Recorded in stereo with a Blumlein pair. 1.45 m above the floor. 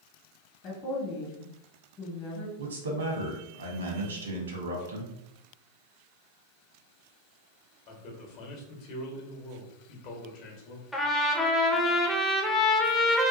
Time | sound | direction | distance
0.6 | a woman speaking | 30° left | 1.2 m
2.6 | a man speaking | 70° right | 0.8 m
7.9 | a man speaking | 45° left | 1.0 m
10.9 | a trumpet | 5° left | 0.5 m